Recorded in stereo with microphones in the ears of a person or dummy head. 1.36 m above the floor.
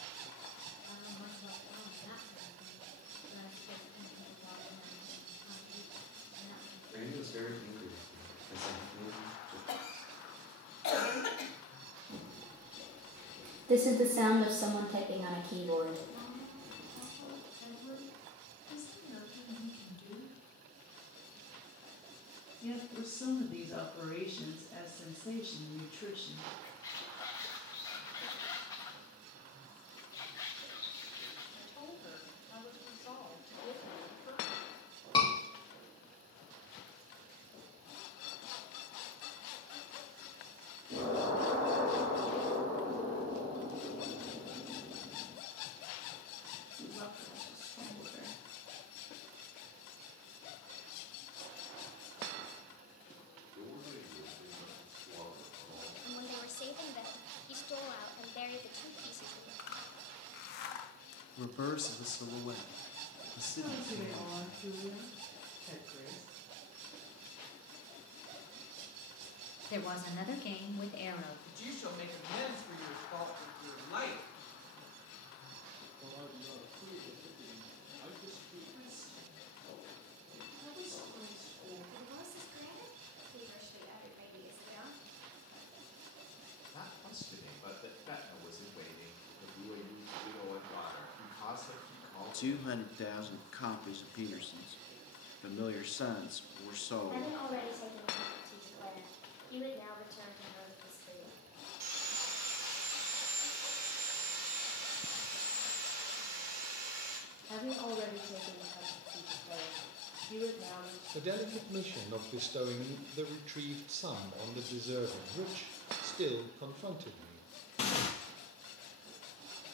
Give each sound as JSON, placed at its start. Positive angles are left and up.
{"t": 0.8, "sound": "a woman speaking", "side_deg": 40, "distance_m": 3.0}
{"t": 6.9, "sound": "a man speaking", "side_deg": -10, "distance_m": 3.0}
{"t": 9.7, "sound": "a cough", "side_deg": 70, "distance_m": 1.2}
{"t": 12.1, "sound": "typing on a keyboard", "side_deg": -40, "distance_m": 1.0}
{"t": 16.1, "sound": "a woman speaking", "side_deg": 80, "distance_m": 1.8}
{"t": 22.6, "sound": "a woman speaking", "side_deg": 20, "distance_m": 2.0}
{"t": 26.6, "sound": "a squeak", "side_deg": 25, "distance_m": 0.7}
{"t": 31.6, "sound": "a woman speaking", "side_deg": 35, "distance_m": 1.3}
{"t": 35.1, "sound": "a scream", "side_deg": 30, "distance_m": 2.5}
{"t": 40.9, "sound": "an explosion", "side_deg": -50, "distance_m": 2.5}
{"t": 46.6, "sound": "a woman speaking", "side_deg": 20, "distance_m": 2.5}
{"t": 53.5, "sound": "a man speaking", "side_deg": -30, "distance_m": 3.0}
{"t": 56.0, "sound": "a woman speaking", "side_deg": 40, "distance_m": 0.7}
{"t": 59.6, "sound": "a zipper", "side_deg": 60, "distance_m": 0.6}
{"t": 61.4, "sound": "a man speaking", "side_deg": 60, "distance_m": 0.8}
{"t": 63.5, "sound": "a woman speaking", "side_deg": -10, "distance_m": 1.2}
{"t": 69.7, "sound": "a woman speaking", "side_deg": 55, "distance_m": 0.9}
{"t": 71.5, "sound": "a woman speaking", "side_deg": 75, "distance_m": 1.8}
{"t": 76.0, "sound": "a man speaking", "side_deg": -20, "distance_m": 0.6}
{"t": 78.7, "sound": "a woman speaking", "side_deg": -5, "distance_m": 2.5}
{"t": 81.9, "sound": "a woman speaking", "side_deg": -60, "distance_m": 1.1}
{"t": 86.7, "sound": "a man speaking", "side_deg": 35, "distance_m": 1.7}
{"t": 92.3, "sound": "a man speaking", "side_deg": 55, "distance_m": 0.5}
{"t": 97.1, "sound": "a woman speaking", "side_deg": 20, "distance_m": 1.2}
{"t": 101.8, "sound": "sawing", "side_deg": -45, "distance_m": 0.8}
{"t": 107.5, "sound": "a woman speaking", "side_deg": 15, "distance_m": 0.7}
{"t": 111.1, "sound": "a man speaking", "side_deg": -40, "distance_m": 0.5}
{"t": 117.8, "sound": "tearing paper", "side_deg": 40, "distance_m": 0.7}